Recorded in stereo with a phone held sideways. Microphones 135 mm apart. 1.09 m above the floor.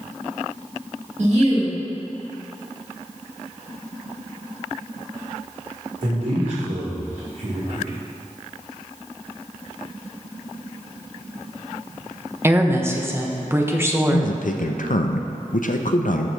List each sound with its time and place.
1.2 s a woman speaking: 60° right (ahead or behind), 2 m
6.0 s a man speaking: 80° right, 3.5 m
12.4 s a woman speaking: 20° right (ahead or behind), 1.0 m
14.1 s a man speaking: 75° left (ahead or behind), 0.5 m